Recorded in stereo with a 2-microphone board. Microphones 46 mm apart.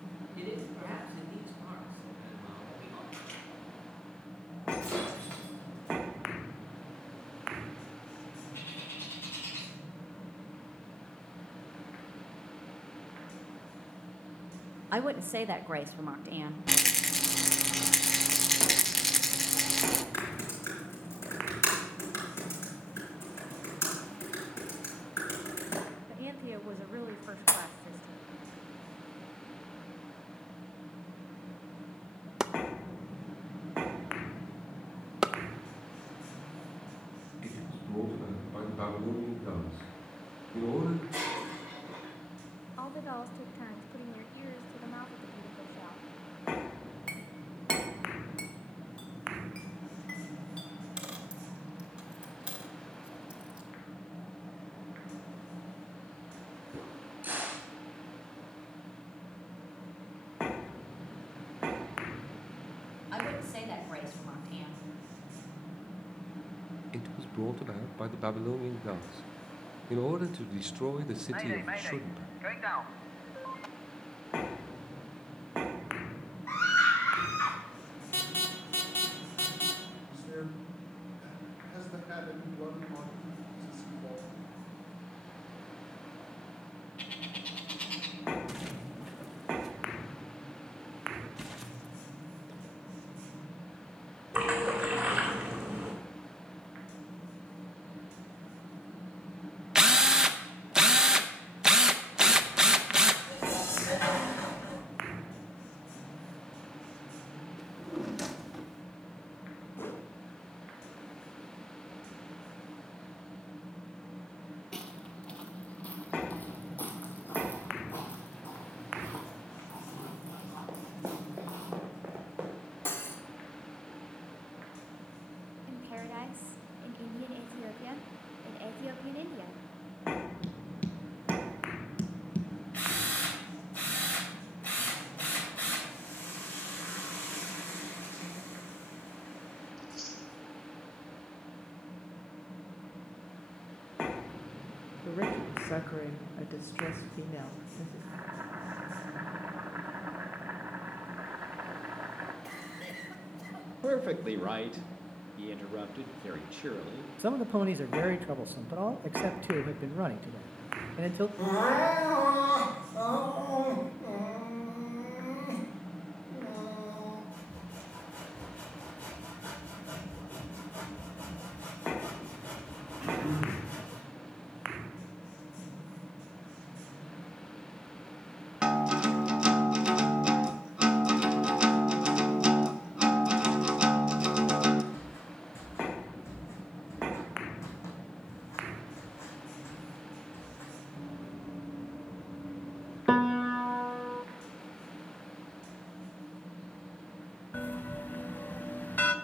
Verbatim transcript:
It is, perhaps it needs parts. I wouldn't say that, Grace, remarked Anne. But Anthea was a really first-class sister. It was brought by the Babylonian dolls. In order all the dolls took turns putting their ears to the mouth of the beautiful shell. I wouldn't say that, Grace, remarked Anne. It was brought about by the Babylonian gods in order to destroy the city mayday, of Shurimpa. Going down. Sir, has the had any blood mark since he fought? Ethiopian India. The wretched succoring a distressed female. Perfectly right, he interrupted very cheerily. Some of the ponies are very troublesome, but all except two have been running today. And until...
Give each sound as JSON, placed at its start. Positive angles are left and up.
{"t": 0.3, "sound": "a man speaking", "side_deg": -30, "distance_m": 3.5}
{"t": 3.1, "sound": "a camera shutter", "side_deg": 25, "distance_m": 4.5}
{"t": 4.7, "sound": "breaking glass", "side_deg": 25, "distance_m": 5.5}
{"t": 8.5, "sound": "a bird", "side_deg": 55, "distance_m": 4.0}
{"t": 14.9, "sound": "a woman speaking", "side_deg": -50, "distance_m": 0.7}
{"t": 16.7, "sound": "a rattle", "side_deg": 5, "distance_m": 0.6}
{"t": 20.1, "sound": "typing on a keyboard", "side_deg": 65, "distance_m": 5.5}
{"t": 26.1, "sound": "a woman speaking", "side_deg": -60, "distance_m": 0.7}
{"t": 27.5, "sound": "a pop", "side_deg": 55, "distance_m": 0.6}
{"t": 32.4, "sound": "chopping", "side_deg": -10, "distance_m": 0.5}
{"t": 37.4, "sound": "a man speaking", "side_deg": 20, "distance_m": 5.5}
{"t": 41.1, "sound": "breaking glass", "side_deg": -10, "distance_m": 5.0}
{"t": 42.8, "sound": "a woman speaking", "side_deg": 60, "distance_m": 0.9}
{"t": 47.1, "sound": "a clink", "side_deg": 20, "distance_m": 1.6}
{"t": 51.0, "sound": "a dropped coin", "side_deg": -20, "distance_m": 1.1}
{"t": 56.7, "sound": "a crack", "side_deg": -35, "distance_m": 3.5}
{"t": 63.1, "sound": "a woman speaking", "side_deg": 15, "distance_m": 3.5}
{"t": 66.9, "sound": "a man speaking", "side_deg": -15, "distance_m": 0.5}
{"t": 71.3, "sound": "a man speaking", "side_deg": 10, "distance_m": 0.6}
{"t": 76.5, "sound": "a scream", "side_deg": 65, "distance_m": 1.2}
{"t": 78.1, "sound": "an alarm", "side_deg": 50, "distance_m": 1.9}
{"t": 80.1, "sound": "a man speaking", "side_deg": 5, "distance_m": 4.0}
{"t": 87.0, "sound": "a bird", "side_deg": 30, "distance_m": 1.3}
{"t": 88.5, "sound": "a splash", "side_deg": -5, "distance_m": 1.1}
{"t": 94.3, "sound": "a splash", "side_deg": -20, "distance_m": 3.0}
{"t": 99.8, "sound": "a drill", "side_deg": -15, "distance_m": 0.7}
{"t": 103.3, "sound": "dishes clattering", "side_deg": 70, "distance_m": 4.5}
{"t": 107.6, "sound": "a drawer", "side_deg": 0, "distance_m": 0.5}
{"t": 109.8, "sound": "a whoosh", "side_deg": 50, "distance_m": 0.8}
{"t": 114.7, "sound": "footsteps", "side_deg": 10, "distance_m": 1.1}
{"t": 120.7, "sound": "running footsteps", "side_deg": -10, "distance_m": 1.9}
{"t": 122.8, "sound": "cutlery clinking", "side_deg": 55, "distance_m": 1.1}
{"t": 125.7, "sound": "a woman speaking", "side_deg": -40, "distance_m": 0.9}
{"t": 130.4, "sound": "tapping", "side_deg": 30, "distance_m": 1.0}
{"t": 132.7, "sound": "a drill", "side_deg": 35, "distance_m": 3.5}
{"t": 135.9, "sound": "frying", "side_deg": 50, "distance_m": 4.0}
{"t": 139.8, "sound": "chewing", "side_deg": 5, "distance_m": 2.5}
{"t": 145.1, "sound": "a woman speaking", "side_deg": 55, "distance_m": 0.8}
{"t": 148.0, "sound": "boiling", "side_deg": -40, "distance_m": 1.2}
{"t": 152.4, "sound": "a cough", "side_deg": -5, "distance_m": 2.0}
{"t": 153.8, "sound": "a man speaking", "side_deg": -25, "distance_m": 1.0}
{"t": 157.2, "sound": "a man speaking", "side_deg": -40, "distance_m": 0.6}
{"t": 161.4, "sound": "crying", "side_deg": 70, "distance_m": 2.5}
{"t": 167.3, "sound": "sawing", "side_deg": 35, "distance_m": 5.0}
{"t": 173.0, "sound": "throat clearing", "side_deg": -10, "distance_m": 4.5}
{"t": 178.6, "sound": "a guitar", "side_deg": -20, "distance_m": 0.7}
{"t": 184.9, "sound": "footsteps", "side_deg": 60, "distance_m": 4.0}
{"t": 191.0, "sound": "running footsteps", "side_deg": 5, "distance_m": 2.5}
{"t": 193.1, "sound": "a piano", "side_deg": -10, "distance_m": 0.8}
{"t": 197.5, "sound": "a bell", "side_deg": 40, "distance_m": 0.6}